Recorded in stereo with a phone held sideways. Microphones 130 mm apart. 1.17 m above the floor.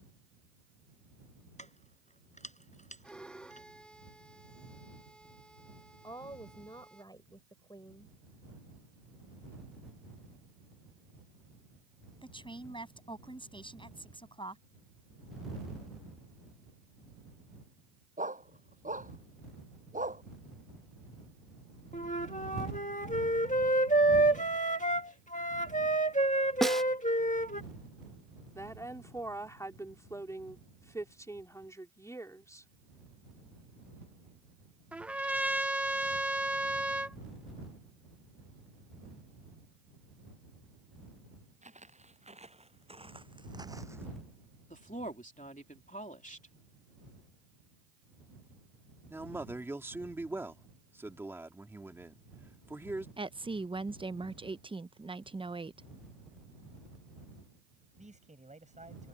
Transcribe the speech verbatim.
All was not right with the queen. The train left Oakland Station at six o'clock. That amphora had been floating fifteen hundred years. The floor was not even polished. Now, Mother, you'll soon be well, said the lad when he went in. For here's... At sea, Wednesday, March eighteenth, nineteen oh eight. These, Katie, laid aside to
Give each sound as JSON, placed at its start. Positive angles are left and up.
{"t": 1.6, "sound": "keys jangling", "side_deg": 65}
{"t": 3.0, "sound": "a violin", "side_deg": 5}
{"t": 6.0, "sound": "a woman speaking", "side_deg": 35}
{"t": 12.2, "sound": "a woman speaking", "side_deg": 40}
{"t": 18.2, "sound": "a dog barking", "side_deg": -90}
{"t": 21.9, "sound": "a flute", "side_deg": 75}
{"t": 26.6, "sound": "a snare drum", "side_deg": 0}
{"t": 28.6, "sound": "a woman speaking", "side_deg": 25}
{"t": 34.9, "sound": "a trumpet", "side_deg": -10}
{"t": 41.6, "sound": "footsteps", "side_deg": -65}
{"t": 44.7, "sound": "a woman speaking", "side_deg": 80}
{"t": 49.1, "sound": "a man speaking", "side_deg": -20}
{"t": 53.2, "sound": "a woman speaking", "side_deg": -40}
{"t": 58.0, "sound": "a man speaking", "side_deg": -65}